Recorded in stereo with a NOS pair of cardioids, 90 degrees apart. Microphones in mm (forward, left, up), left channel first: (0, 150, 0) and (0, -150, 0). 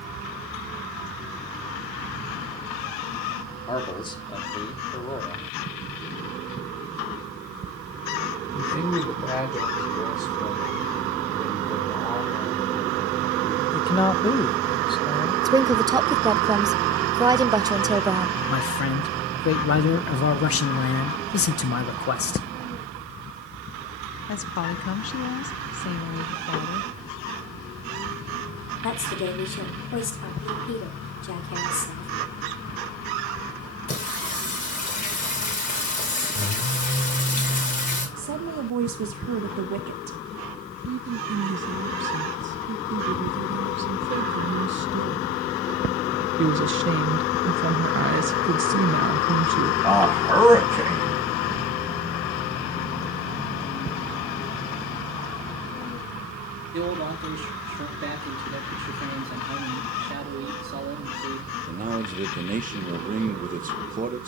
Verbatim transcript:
Marbles of the Aurora. You think me the packet is worse from You cannot move. So. Twinkle the top with breadcrumbs, fried in butter until brown. My friend, great writer of our Russian land, listen to my request. Has Polly come, she asked, saying her with her father. That's the day we shall hoist our new Peter, Jack Harris said. Suddenly a voice was heard at the wicket. Even in his absence, he pleaded with her to have some faith in him still. He was ashamed, and from her eyes he could see now whom she was. A hurricane! The old authors shrunk back into their picture frames and hung shadowy, solid, and blue. The knowledge that the nation will bring with its plaudits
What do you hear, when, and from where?
3.7 s a man speaking: 15° left, 3.5 m
8.5 s a man speaking: 10° left, 6 m
13.7 s a man speaking: 15° left, 1.1 m
15.4 s a woman speaking: 15° right, 0.6 m
18.5 s a man speaking: 50° left, 1.5 m
24.3 s a woman speaking: 50° left, 0.7 m
28.8 s a woman speaking: 60° left, 4 m
33.9 s singing: 25° left, 5 m
38.2 s a woman speaking: 65° right, 1.7 m
40.9 s a woman speaking: 40° right, 1.1 m
46.4 s a woman speaking: 40° right, 1.1 m
49.8 s a man speaking: 5° right, 8.5 m
56.7 s a man speaking: 45° right, 3.5 m
61.7 s a man speaking: 25° right, 1.3 m